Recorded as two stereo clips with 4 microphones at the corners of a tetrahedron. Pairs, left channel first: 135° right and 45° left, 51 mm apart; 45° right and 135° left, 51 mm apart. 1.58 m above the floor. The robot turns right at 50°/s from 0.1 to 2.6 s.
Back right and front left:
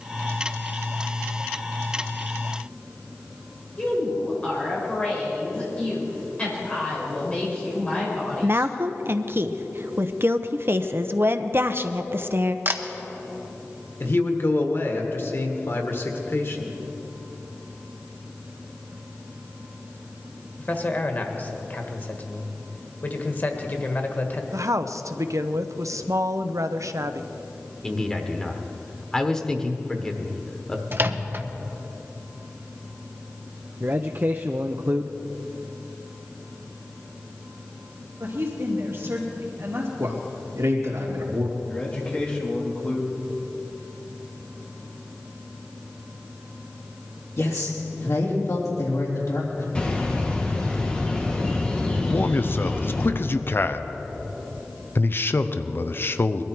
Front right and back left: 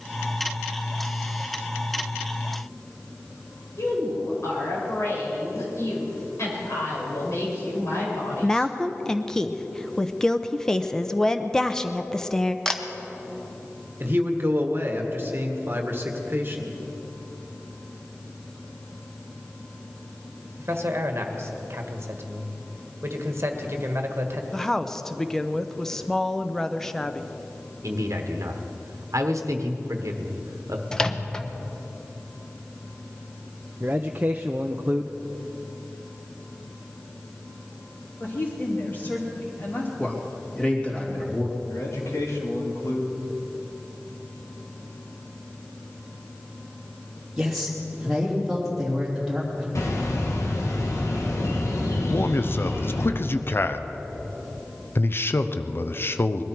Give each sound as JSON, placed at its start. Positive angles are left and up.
{"t": 3.8, "sound": "a woman speaking", "azimuth_deg": -70, "distance_m": 6.5}
{"t": 8.4, "sound": "a woman speaking", "azimuth_deg": 35, "distance_m": 0.7}
{"t": 12.7, "sound": "a camera shutter", "azimuth_deg": 35, "distance_m": 0.9}
{"t": 14.0, "sound": "a man speaking", "azimuth_deg": -175, "distance_m": 1.7}
{"t": 20.6, "sound": "a man speaking", "azimuth_deg": 170, "distance_m": 1.5}
{"t": 24.5, "sound": "a woman speaking", "azimuth_deg": 40, "distance_m": 0.7}
{"t": 27.8, "sound": "a man speaking", "azimuth_deg": 150, "distance_m": 1.1}
{"t": 30.9, "sound": "a microwave", "azimuth_deg": 30, "distance_m": 0.7}
{"t": 33.8, "sound": "a man speaking", "azimuth_deg": 85, "distance_m": 0.5}
{"t": 38.2, "sound": "a woman speaking", "azimuth_deg": 10, "distance_m": 3.0}
{"t": 40.0, "sound": "a man speaking", "azimuth_deg": 25, "distance_m": 3.0}
{"t": 41.7, "sound": "a man speaking", "azimuth_deg": -65, "distance_m": 2.5}
{"t": 47.4, "sound": "a man speaking", "azimuth_deg": -140, "distance_m": 3.5}
{"t": 49.8, "sound": "a bird", "azimuth_deg": -65, "distance_m": 1.9}
{"t": 52.1, "sound": "a man speaking", "azimuth_deg": -90, "distance_m": 0.6}